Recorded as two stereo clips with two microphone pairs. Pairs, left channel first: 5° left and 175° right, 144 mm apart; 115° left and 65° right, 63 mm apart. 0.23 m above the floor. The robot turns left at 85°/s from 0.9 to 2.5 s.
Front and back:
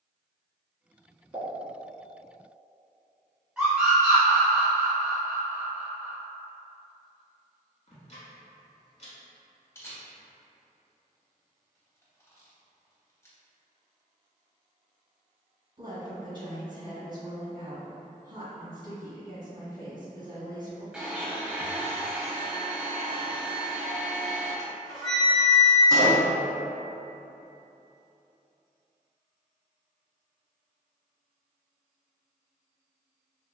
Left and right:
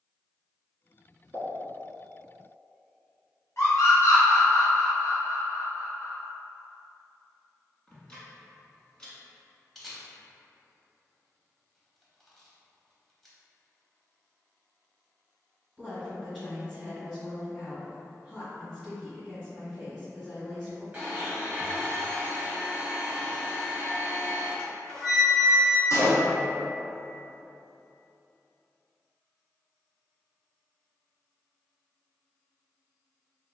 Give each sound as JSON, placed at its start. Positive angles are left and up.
{"t": 1.3, "sound": "a pop", "azimuth_deg": -110, "distance_m": 1.2}
{"t": 3.6, "sound": "a scream", "azimuth_deg": 105, "distance_m": 1.3}
{"t": 7.9, "sound": "ticking", "azimuth_deg": 40, "distance_m": 0.9}
{"t": 9.8, "sound": "a camera shutter", "azimuth_deg": 40, "distance_m": 0.8}
{"t": 15.8, "sound": "a woman speaking", "azimuth_deg": -155, "distance_m": 1.3}
{"t": 20.9, "sound": "a blender", "azimuth_deg": -100, "distance_m": 0.9}
{"t": 24.6, "sound": "a flute", "azimuth_deg": 30, "distance_m": 1.4}
{"t": 25.9, "sound": "a door slam", "azimuth_deg": 125, "distance_m": 1.0}